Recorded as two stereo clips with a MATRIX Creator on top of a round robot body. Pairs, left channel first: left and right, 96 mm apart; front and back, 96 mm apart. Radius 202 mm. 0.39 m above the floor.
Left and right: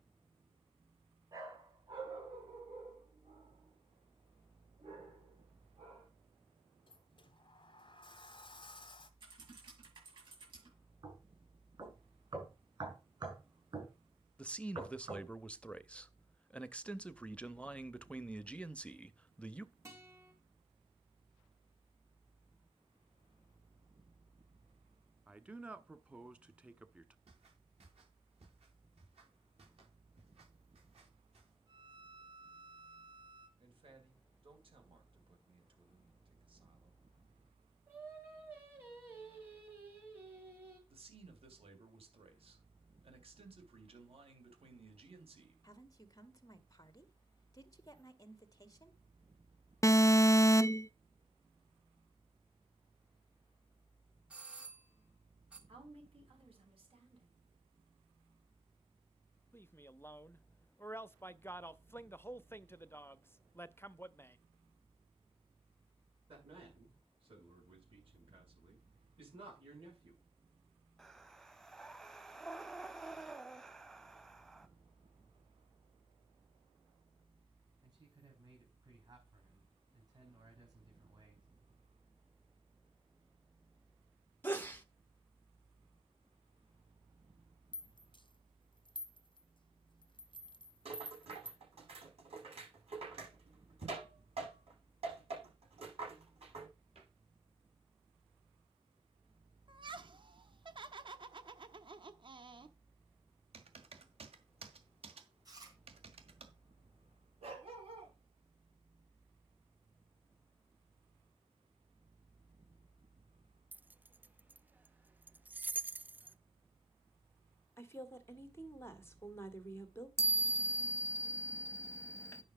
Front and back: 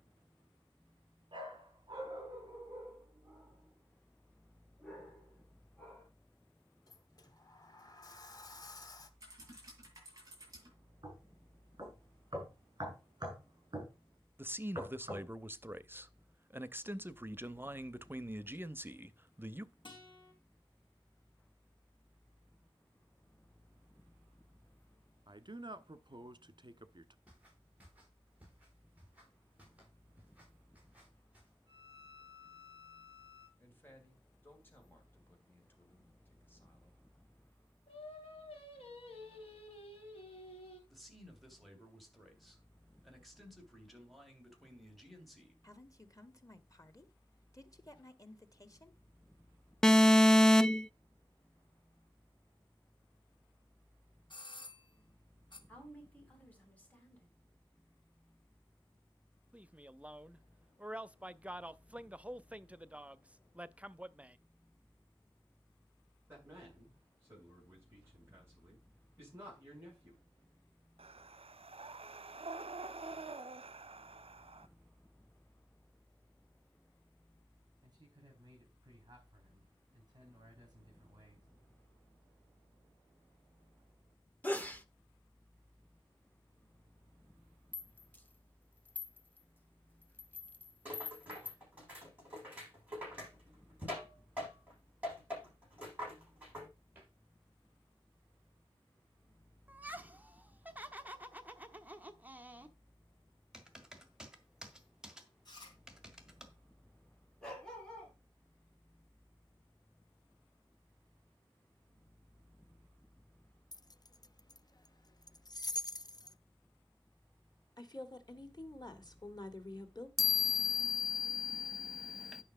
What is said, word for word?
The scene of this labor was Thrace, an extensive region lying between the Aegean Sea, the Euxine I do not propose to take up your time. And Fed, don't tell Mark to put me into a lunatic asylum. The scene of this labor was Thrace, an extensive region lying between the Aegean Sea. Haven't you come to my party? Didn't you get my invitation? I'll make the others understand it. Leave me alone, or else, by God, I'll fling the whole thing to the dogs, let come what may. That man, said Lord Wisbeach impassively, is not your nephew. And she could have made it pretty hot for him in ten or a dozen different ways. I feel that anything less will neither rehabilitate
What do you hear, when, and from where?
1.3 s a dog barking: 140° right, 3 m; by 6.0 s 75° right, 5 m
6.9 s a sliding door: 50° left, 0.8 m
9.2 s typing on a keyboard: 125° right, 7.5 m
11.0 s knocking: 130° right, 5.5 m
14.4 s a man speaking: 150° left, 0.9 m
19.9 s a guitar: 30° right, 5 m
25.3 s a man speaking: 165° right, 1.3 m
27.3 s footsteps: 105° right, 3.5 m
31.7 s a violin: 130° right, 6.5 m
33.6 s a man speaking: 65° right, 3.5 m
37.9 s singing: 20° right, 3 m
40.9 s a man speaking: 90° right, 3 m
45.6 s a woman speaking: 45° left, 1.5 m
49.8 s an alarm: 80° left, 0.6 m
54.3 s a doorbell: 15° right, 2.5 m
55.7 s a woman speaking: 75° right, 6 m
59.5 s a man speaking: 120° left, 0.8 m
66.3 s a man speaking: 110° right, 8 m
71.0 s breathing: straight behind, 0.7 m
77.8 s a man speaking: 135° right, 8 m
84.4 s a sneeze: 50° left, 1.1 m
87.7 s a rattle: 70° left, 1.2 m
90.8 s a rattle: 105° right, 9 m
97.0 s a cupboard door: 110° right, 6 m
99.7 s laughter: 110° right, 1.3 m
103.5 s typing on a keyboard: 95° right, 1.8 m
105.5 s chewing: 40° right, 4 m
107.4 s a dog barking: 85° right, 4.5 m
113.7 s keys jangling: 20° right, 0.6 m
117.8 s a woman speaking: 30° left, 2 m
120.2 s a chime: 90° left, 1.3 m